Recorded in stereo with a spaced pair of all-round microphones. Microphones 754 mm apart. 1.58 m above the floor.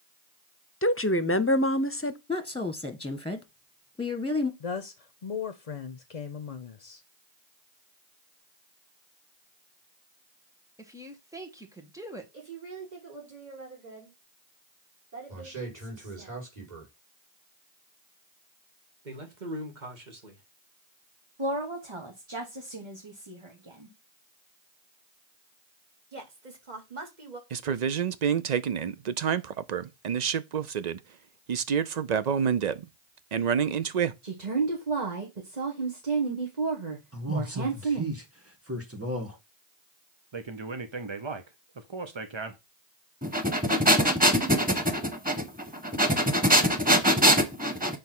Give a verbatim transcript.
Don't you remember, Mamma said? Not so, said Jimfred. We are really... Thus more friends came among us. If you think you could do it... If you really think it will do your mother good, let it Planchet be... turned to his housekeeper. They left the room cautiously. Flora will tell us just as soon as we see her again. Yes, this cloth must be... His provisions being taken in, the time proper, and the ship well fitted, he steered for Bab-el-Mandeb, and running into a... She turned to fly, but saw him standing before her, I more handsome and... Heat, first of all. They can do anything they like. Of course they can.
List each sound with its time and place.
0.8 s a woman speaking: 20° left (ahead or behind), 0.6 m
2.3 s a woman speaking: 10° left (ahead or behind), 0.8 m
4.6 s a woman speaking: 55° left (ahead or behind), 0.7 m
10.8 s a woman speaking: 5° right (ahead or behind), 1.5 m
12.3 s a woman speaking: 65° right (ahead or behind), 5.5 m
15.3 s a man speaking: 65° right (ahead or behind), 5.5 m
19.1 s a man speaking: 85° right, 2 m
21.4 s a woman speaking: 40° right (ahead or behind), 1.4 m
26.1 s a woman speaking: 75° right (ahead or behind), 1.9 m
27.5 s a man speaking: 65° right (ahead or behind), 0.7 m
34.2 s a woman speaking: 70° right (ahead or behind), 1.6 m
37.1 s a man speaking: 20° right (ahead or behind), 1.5 m
40.3 s a man speaking: 40° right (ahead or behind), 0.8 m
43.2 s breathing: 10° right (ahead or behind), 1.0 m